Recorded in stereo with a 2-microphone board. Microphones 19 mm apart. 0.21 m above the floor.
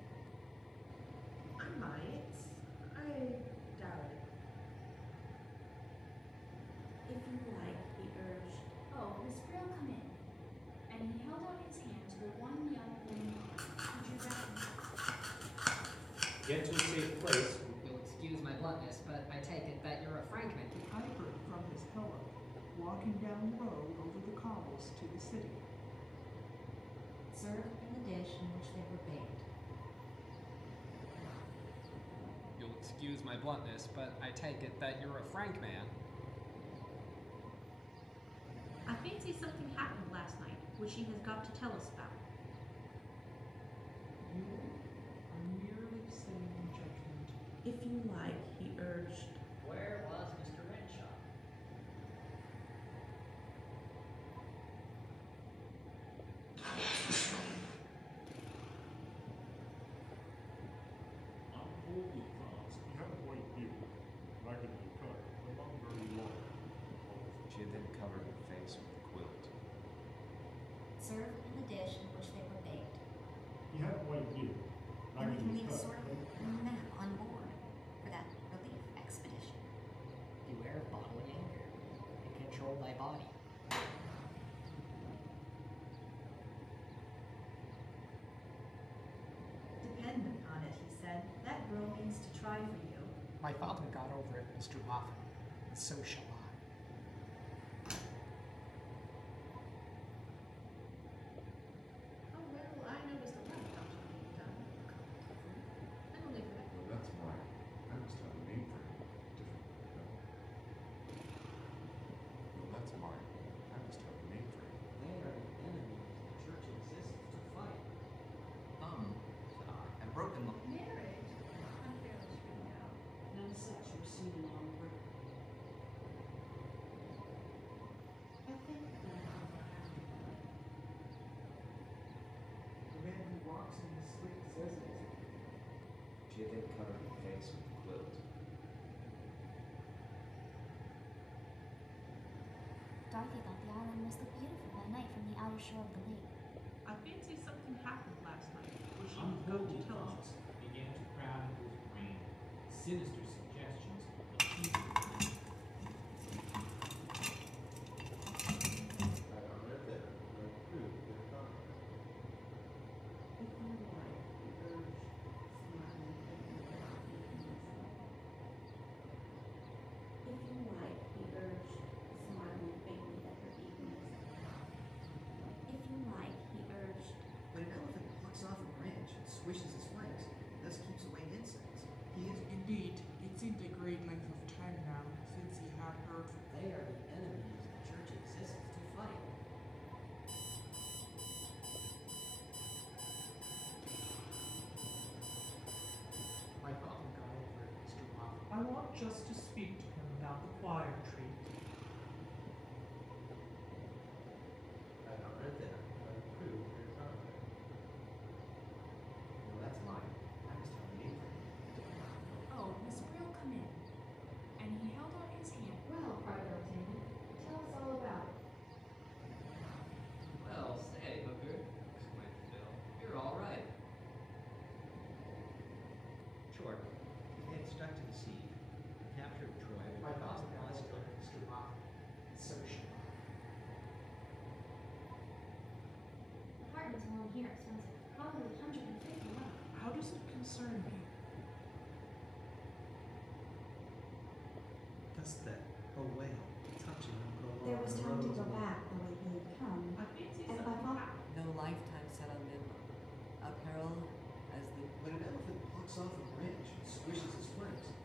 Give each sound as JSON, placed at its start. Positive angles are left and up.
{"t": 1.6, "sound": "a woman speaking", "side_deg": 30, "distance_m": 3.0}
{"t": 7.1, "sound": "a woman speaking", "side_deg": 0, "distance_m": 3.0}
{"t": 8.9, "sound": "a woman speaking", "side_deg": 65, "distance_m": 3.5}
{"t": 13.6, "sound": "scissors", "side_deg": 10, "distance_m": 1.6}
{"t": 16.4, "sound": "a man speaking", "side_deg": -55, "distance_m": 4.5}
{"t": 17.8, "sound": "a man speaking", "side_deg": -25, "distance_m": 2.5}
{"t": 20.7, "sound": "a woman speaking", "side_deg": 35, "distance_m": 1.8}
{"t": 27.3, "sound": "a woman speaking", "side_deg": 30, "distance_m": 2.5}
{"t": 32.6, "sound": "a man speaking", "side_deg": -5, "distance_m": 1.0}
{"t": 38.9, "sound": "a woman speaking", "side_deg": -50, "distance_m": 2.0}
{"t": 44.3, "sound": "a woman speaking", "side_deg": -65, "distance_m": 4.0}
{"t": 47.6, "sound": "a woman speaking", "side_deg": 25, "distance_m": 2.5}
{"t": 49.6, "sound": "a man speaking", "side_deg": 70, "distance_m": 6.0}
{"t": 56.6, "sound": "a sneeze", "side_deg": 60, "distance_m": 1.8}
{"t": 61.5, "sound": "a man speaking", "side_deg": 55, "distance_m": 2.5}
{"t": 62.9, "sound": "a man speaking", "side_deg": -35, "distance_m": 1.7}
{"t": 67.5, "sound": "a man speaking", "side_deg": -5, "distance_m": 1.1}
{"t": 71.0, "sound": "a woman speaking", "side_deg": 0, "distance_m": 2.0}
{"t": 73.7, "sound": "a man speaking", "side_deg": 25, "distance_m": 1.7}
{"t": 75.2, "sound": "a woman speaking", "side_deg": -30, "distance_m": 1.8}
{"t": 80.5, "sound": "a man speaking", "side_deg": -40, "distance_m": 1.2}
{"t": 83.7, "sound": "a clap", "side_deg": 30, "distance_m": 1.3}
{"t": 89.8, "sound": "a woman speaking", "side_deg": -45, "distance_m": 3.0}
{"t": 93.4, "sound": "a man speaking", "side_deg": -20, "distance_m": 1.1}
{"t": 97.8, "sound": "a door slam", "side_deg": -55, "distance_m": 1.9}
{"t": 102.3, "sound": "a woman speaking", "side_deg": -60, "distance_m": 3.0}
{"t": 106.7, "sound": "a man speaking", "side_deg": 65, "distance_m": 3.0}
{"t": 112.5, "sound": "a man speaking", "side_deg": 0, "distance_m": 1.2}
{"t": 115.0, "sound": "a man speaking", "side_deg": 50, "distance_m": 1.7}
{"t": 118.8, "sound": "a man speaking", "side_deg": 25, "distance_m": 1.6}
{"t": 120.6, "sound": "a woman speaking", "side_deg": -60, "distance_m": 3.5}
{"t": 123.3, "sound": "a woman speaking", "side_deg": 70, "distance_m": 6.5}
{"t": 128.5, "sound": "a woman speaking", "side_deg": 70, "distance_m": 6.0}
{"t": 132.9, "sound": "a man speaking", "side_deg": -75, "distance_m": 6.5}
{"t": 136.3, "sound": "a man speaking", "side_deg": 35, "distance_m": 3.5}
{"t": 143.1, "sound": "a woman speaking", "side_deg": 20, "distance_m": 1.1}
{"t": 146.8, "sound": "a woman speaking", "side_deg": -50, "distance_m": 2.0}
{"t": 149.1, "sound": "a man speaking", "side_deg": 65, "distance_m": 5.5}
{"t": 154.4, "sound": "a rattle", "side_deg": -25, "distance_m": 0.7}
{"t": 159.3, "sound": "a man speaking", "side_deg": 70, "distance_m": 5.0}
{"t": 163.4, "sound": "a woman speaking", "side_deg": 65, "distance_m": 4.5}
{"t": 170.2, "sound": "a woman speaking", "side_deg": 40, "distance_m": 4.0}
{"t": 175.7, "sound": "a woman speaking", "side_deg": -45, "distance_m": 2.0}
{"t": 177.5, "sound": "a man speaking", "side_deg": -65, "distance_m": 3.5}
{"t": 182.5, "sound": "a woman speaking", "side_deg": 30, "distance_m": 1.7}
{"t": 186.5, "sound": "a man speaking", "side_deg": 15, "distance_m": 3.0}
{"t": 190.3, "sound": "an alarm clock", "side_deg": 75, "distance_m": 4.5}
{"t": 196.6, "sound": "a man speaking", "side_deg": -5, "distance_m": 2.5}
{"t": 198.5, "sound": "a woman speaking", "side_deg": -65, "distance_m": 3.5}
{"t": 205.1, "sound": "a man speaking", "side_deg": -70, "distance_m": 4.0}
{"t": 209.4, "sound": "a man speaking", "side_deg": 65, "distance_m": 6.5}
{"t": 212.5, "sound": "a woman speaking", "side_deg": -10, "distance_m": 2.5}
{"t": 215.9, "sound": "a woman speaking", "side_deg": -70, "distance_m": 4.5}
{"t": 220.4, "sound": "a man speaking", "side_deg": 45, "distance_m": 2.0}
{"t": 226.5, "sound": "a man speaking", "side_deg": 35, "distance_m": 2.5}
{"t": 230.0, "sound": "a man speaking", "side_deg": 75, "distance_m": 6.0}
{"t": 236.6, "sound": "a woman speaking", "side_deg": 75, "distance_m": 6.0}
{"t": 239.7, "sound": "a man speaking", "side_deg": 55, "distance_m": 1.8}
{"t": 245.1, "sound": "a man speaking", "side_deg": 40, "distance_m": 2.5}
{"t": 247.6, "sound": "a woman speaking", "side_deg": 55, "distance_m": 6.0}
{"t": 249.9, "sound": "a woman speaking", "side_deg": 80, "distance_m": 5.5}
{"t": 251.3, "sound": "a man speaking", "side_deg": -10, "distance_m": 1.1}
{"t": 255.0, "sound": "a man speaking", "side_deg": 70, "distance_m": 6.0}